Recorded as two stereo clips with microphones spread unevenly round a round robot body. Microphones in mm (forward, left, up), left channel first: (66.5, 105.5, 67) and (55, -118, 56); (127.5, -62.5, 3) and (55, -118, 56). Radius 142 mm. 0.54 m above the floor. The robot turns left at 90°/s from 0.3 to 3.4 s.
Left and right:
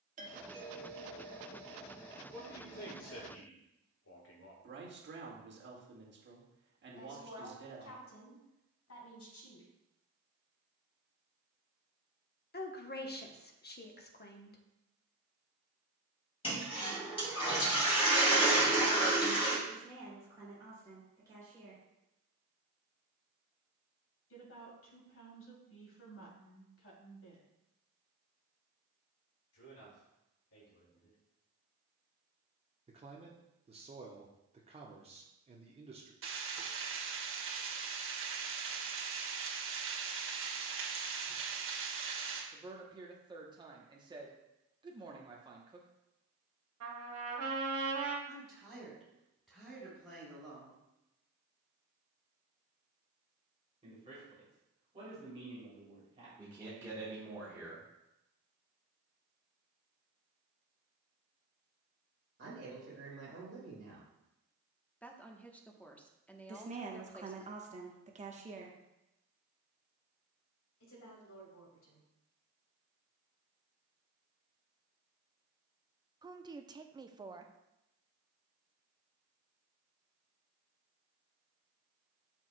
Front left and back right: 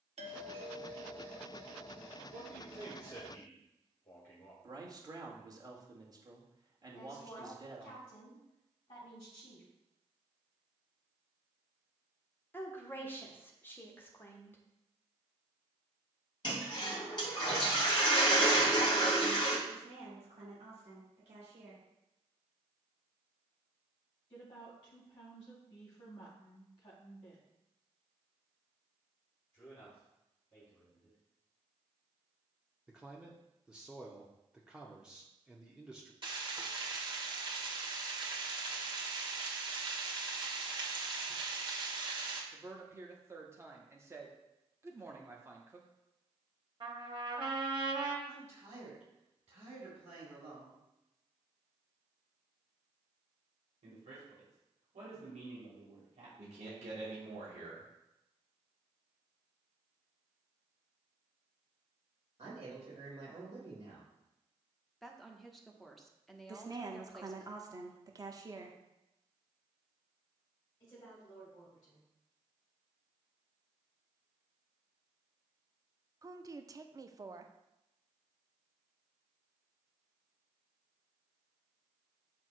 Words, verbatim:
He said he walking off. Bryce drowned was Elf the minstrel, and There's watched his Rourke, dead. captain. That means chief. "Oh, gracious!" she exclaimed. This man is Clement Austin, the cashier. Get about two pounds of beef or mutton, cut in bit. True enough. Thank you, Edmund. The climate, the soil, the commerce, and the industry. The bird appeared a third time and said, "Good morning, my fine cook." I'm tired. Tired of playing alone. In the first place, what is the meaning of the word captain? We can't get any more here. I'm able to earn my own living now. Beth unhitched the horse, and they this all took their places. This man was Clement Austin, the cashier. It's about Lord Warburton. Whom do you take me for?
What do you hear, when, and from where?
0.2 s a doorbell: 130° right, 1.9 m; by 2.2 s 55° left, 1.9 m
2.3 s a man speaking: straight behind, 1.8 m; by 4.5 s 80° left, 1.8 m
4.6 s a man speaking: 80° right, 1.9 m
7.0 s a woman speaking: 75° left, 4 m
12.5 s a woman speaking: 55° left, 1.1 m
16.4 s a toilet flushing: 20° left, 3 m
19.7 s a woman speaking: 165° right, 3 m
24.3 s a woman speaking: 65° left, 3 m
29.5 s a man speaking: 85° left, 2.5 m
32.9 s a man speaking: 40° right, 1.1 m
36.2 s frying: 95° right, 1.8 m
42.5 s a man speaking: 50° right, 1.0 m
46.8 s a trumpet: 105° right, 1.6 m
48.2 s a man speaking: straight behind, 3.5 m
53.8 s a man speaking: 155° right, 3 m
56.4 s a man speaking: 170° right, 3.5 m
62.4 s a man speaking: 130° right, 3.5 m
65.0 s a woman speaking: 5° left, 1.2 m
66.5 s a woman speaking: 70° right, 1.2 m
70.8 s a woman speaking: 75° left, 3.5 m
76.2 s a woman speaking: 60° right, 0.7 m